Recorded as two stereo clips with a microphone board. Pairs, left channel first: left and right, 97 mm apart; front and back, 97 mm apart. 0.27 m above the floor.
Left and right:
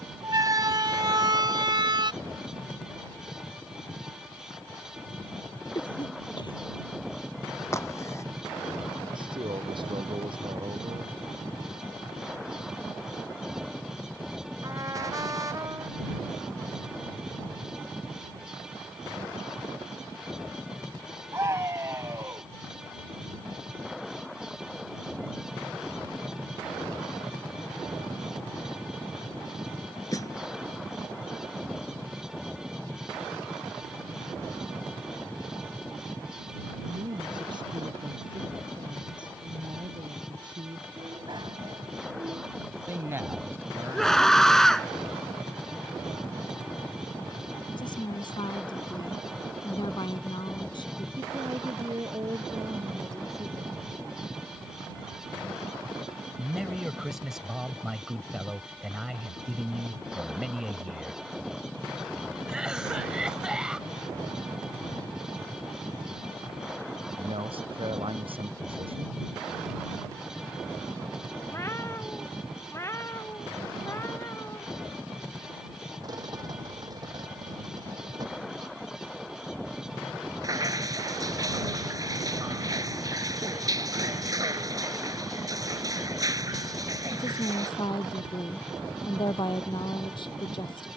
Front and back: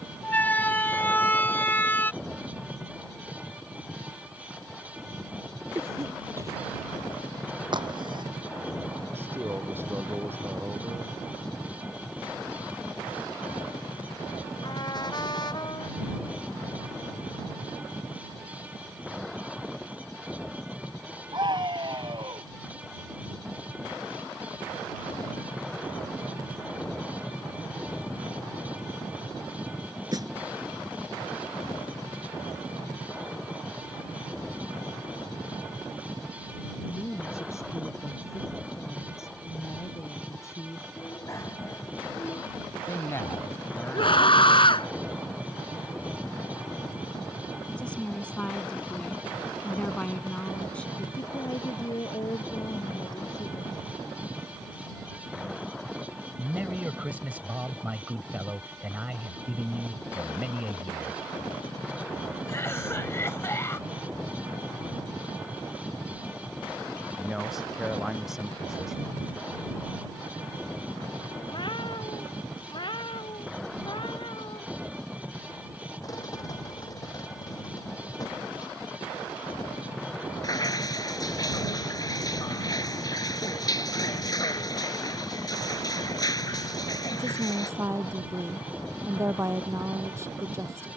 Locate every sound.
0.2 s a siren: 65° right
5.8 s a cough: 120° left
7.7 s a crack: 150° left
9.2 s a man speaking: 115° right
14.6 s a trumpet: 40° right
21.3 s a scream: 145° right
30.1 s a snare drum: 135° left
36.8 s a woman speaking: 60° right
41.0 s a bicycle bell: 55° right
42.6 s a man speaking: 45° right
43.9 s a scream: 5° left
47.7 s a woman speaking: 75° left
51.2 s a woman speaking: 40° right
56.4 s a man speaking: 165° right
62.5 s a cough: 15° right
67.2 s a man speaking: 95° right
71.5 s a cat meowing: 30° left
76.0 s a rattle: 50° right
80.4 s dripping: 45° right
87.1 s a woman speaking: 120° left